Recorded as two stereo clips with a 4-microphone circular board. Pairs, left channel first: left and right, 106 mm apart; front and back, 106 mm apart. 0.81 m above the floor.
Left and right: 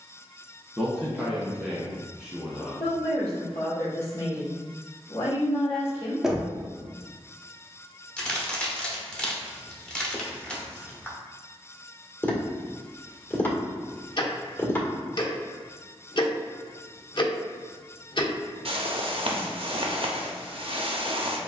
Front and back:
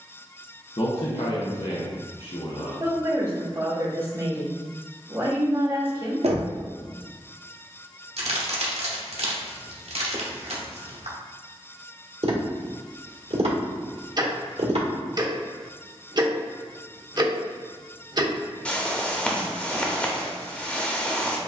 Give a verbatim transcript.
So where's the father of this maiden? Why do you not ask him to marry you?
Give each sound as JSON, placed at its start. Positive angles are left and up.
{"t": 0.8, "sound": "a man speaking", "azimuth_deg": -10, "distance_m": 1.0}
{"t": 2.8, "sound": "a woman speaking", "azimuth_deg": 115, "distance_m": 1.7}
{"t": 6.2, "sound": "knocking", "azimuth_deg": -175, "distance_m": 0.7}
{"t": 8.2, "sound": "a crack", "azimuth_deg": 170, "distance_m": 1.1}
{"t": 12.2, "sound": "tapping", "azimuth_deg": 160, "distance_m": 1.6}
{"t": 14.2, "sound": "ticking", "azimuth_deg": 130, "distance_m": 0.8}
{"t": 18.6, "sound": "a whoosh", "azimuth_deg": -80, "distance_m": 0.7}